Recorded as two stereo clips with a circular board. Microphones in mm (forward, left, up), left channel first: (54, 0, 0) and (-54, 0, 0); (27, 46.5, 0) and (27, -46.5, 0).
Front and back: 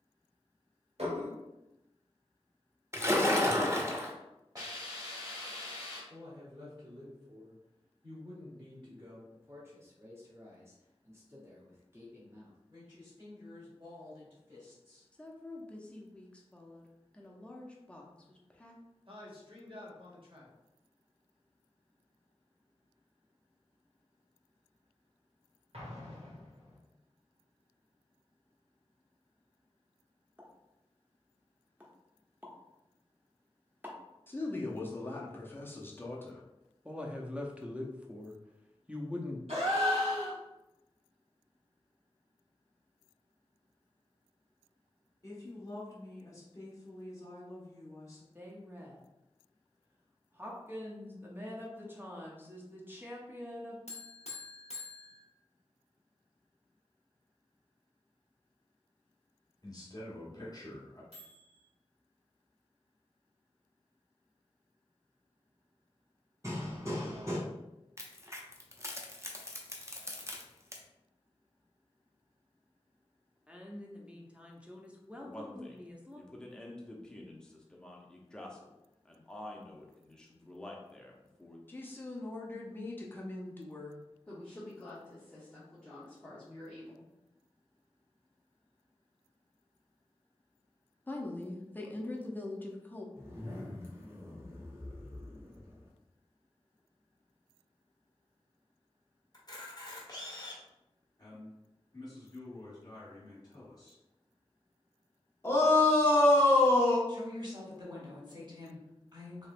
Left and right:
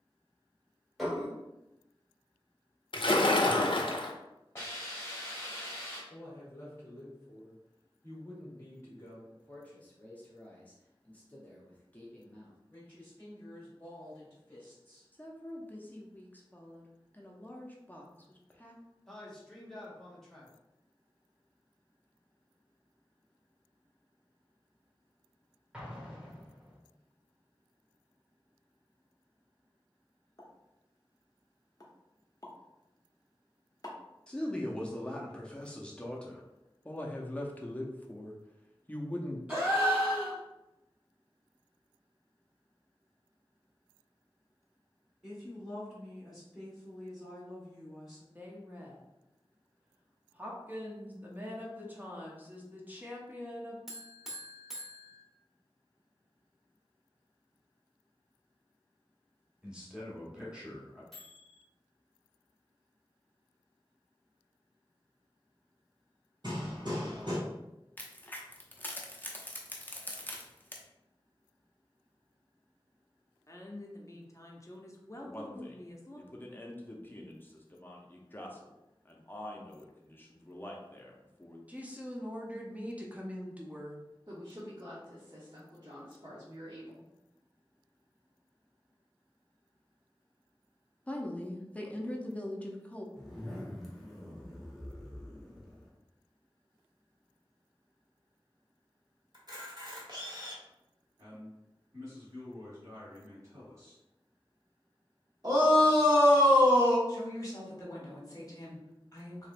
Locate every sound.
1.0 s dishes clattering: straight behind, 1.7 m
2.9 s a splash: 115° left, 0.5 m
4.5 s a hiss: 140° left, 1.4 m
6.1 s a man speaking: 145° left, 1.1 m
9.3 s a man speaking: 145° left, 1.0 m
12.7 s a woman speaking: 155° left, 1.9 m
15.1 s a woman speaking: 60° left, 0.6 m
19.1 s a man speaking: 175° left, 1.3 m
25.7 s an explosion: 170° right, 1.1 m
30.4 s a pop: 115° left, 0.7 m
34.3 s a man speaking: 30° left, 0.6 m
36.9 s a man speaking: 120° left, 0.5 m
39.5 s a gasp: 165° right, 1.4 m
45.2 s a woman speaking: 5° right, 1.1 m
48.4 s a woman speaking: 135° right, 0.8 m
53.9 s a buzzer: 5° right, 0.8 m
59.6 s a man speaking: 15° right, 1.3 m
61.1 s a microwave: 175° left, 1.7 m
66.4 s hammering: 120° right, 1.9 m
68.0 s a crack: 145° left, 0.6 m
73.5 s a woman speaking: 110° left, 0.6 m
75.2 s a man speaking: 75° left, 0.6 m
81.7 s a woman speaking: 40° right, 0.7 m
84.3 s a woman speaking: 80° right, 0.9 m
91.1 s a woman speaking: 40° left, 0.5 m
93.2 s a zipper: straight behind, 1.0 m
99.3 s a camera shutter: 50° right, 1.1 m
101.2 s a man speaking: 45° right, 1.5 m
105.4 s a shout: 60° right, 0.9 m
107.1 s a woman speaking: 140° left, 1.4 m